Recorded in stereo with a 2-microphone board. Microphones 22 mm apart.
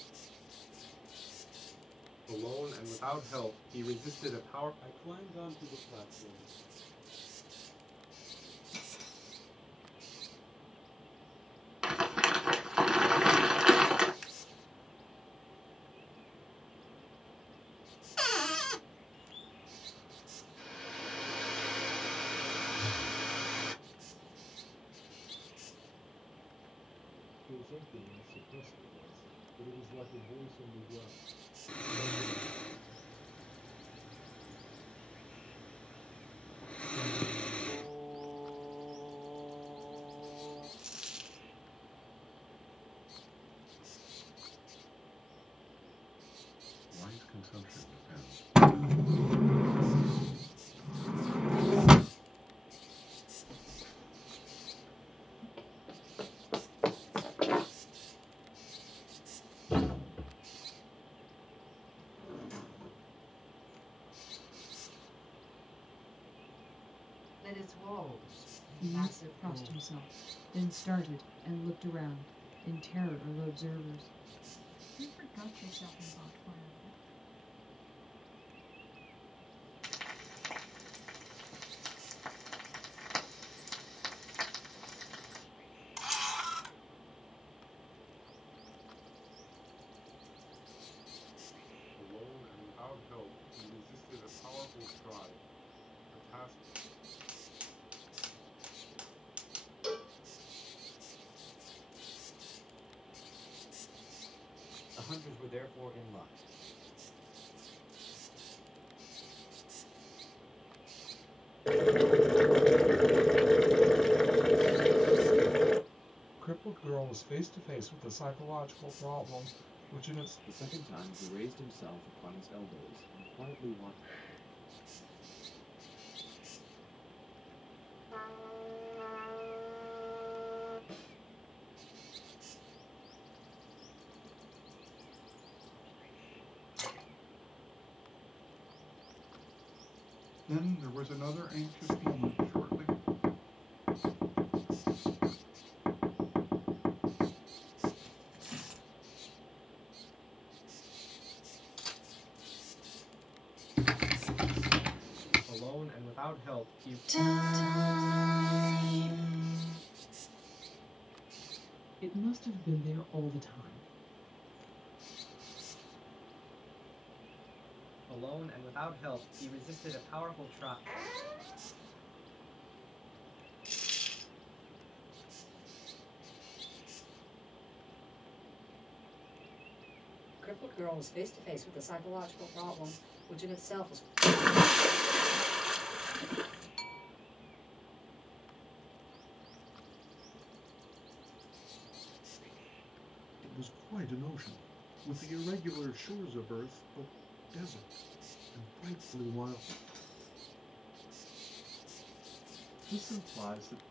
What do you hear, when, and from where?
2.3 s a man speaking: 45° right (ahead or behind), 1.3 m; by 4.7 s 15° right (ahead or behind), 1.4 m
4.8 s a man speaking: 15° left (ahead or behind), 2.5 m
8.7 s cutlery clinking: 5° right (ahead or behind), 1.6 m
11.8 s a rattle: 30° right (ahead or behind), 0.9 m
14.2 s scissors: 20° left (ahead or behind), 1.6 m
18.2 s a cupboard door: 30° left (ahead or behind), 0.7 m
20.6 s a hair dryer: 25° left (ahead or behind), 2.5 m
22.7 s breathing: 40° left (ahead or behind), 4 m
27.5 s a man speaking: 15° left (ahead or behind), 3 m
31.7 s snoring: 70° left (ahead or behind), 0.6 m
37.7 s singing: 20° left (ahead or behind), 1.6 m
40.8 s a dropped coin: 35° right (ahead or behind), 0.5 m
46.9 s a man speaking: 40° left (ahead or behind), 3 m
48.5 s a sliding door: 40° right (ahead or behind), 0.5 m
53.5 s a phone buzzing: 20° left (ahead or behind), 3.5 m
55.6 s running footsteps: centre (ahead or behind), 1.1 m; by 57.7 s 55° left (ahead or behind), 1.2 m
59.7 s a thud: 40° left (ahead or behind), 3.5 m
62.0 s a drawer: 40° left (ahead or behind), 2.5 m
67.4 s a woman speaking: 10° left (ahead or behind), 1.5 m
68.8 s a woman speaking: 10° right (ahead or behind), 1.0 m
75.0 s a woman speaking: 15° right (ahead or behind), 1.8 m
79.8 s frying: 20° left (ahead or behind), 2.5 m
86.0 s a camera shutter: 15° right (ahead or behind), 1.8 m
92.0 s a man speaking: 15° left (ahead or behind), 1.2 m
96.8 s a pop: 75° right (ahead or behind), 0.9 m
99.8 s a cowbell: 25° right (ahead or behind), 1.4 m
105.0 s a man speaking: 25° left (ahead or behind), 1.1 m
111.7 s boiling: 20° left (ahead or behind), 1.0 m
116.4 s a woman speaking: 45° left (ahead or behind), 3.5 m
120.5 s a man speaking: 30° left (ahead or behind), 3 m
124.0 s whispering: 15° left (ahead or behind), 2 m
128.1 s a trumpet: centre (ahead or behind), 1.4 m
130.9 s a snare drum: 40° left (ahead or behind), 2.5 m
136.8 s a splash: 10° left (ahead or behind), 1.5 m
140.5 s a man speaking: 30° right (ahead or behind), 1.2 m
141.9 s knocking: 20° left (ahead or behind), 0.8 m
148.0 s tearing paper: 30° right (ahead or behind), 1.3 m
151.8 s a camera shutter: 25° left (ahead or behind), 3 m
153.8 s typing on a keyboard: 70° right (ahead or behind), 0.8 m
155.5 s a man speaking: 25° left (ahead or behind), 1.7 m
157.1 s singing: 5° left (ahead or behind), 1.6 m
162.0 s a woman speaking: 20° left (ahead or behind), 1.2 m
168.1 s a man speaking: 40° right (ahead or behind), 1.4 m
170.8 s a squeak: 35° right (ahead or behind), 0.5 m
173.7 s a dropped coin: 65° left (ahead or behind), 0.9 m
180.4 s a woman speaking: 30° left (ahead or behind), 3.5 m
184.2 s a splash: 30° right (ahead or behind), 1.0 m
186.8 s a bell: 35° left (ahead or behind), 0.6 m
193.4 s a man speaking: 10° left (ahead or behind), 3 m
199.7 s cutlery clinking: 55° left (ahead or behind), 2 m
202.9 s a man speaking: 5° left (ahead or behind), 2.5 m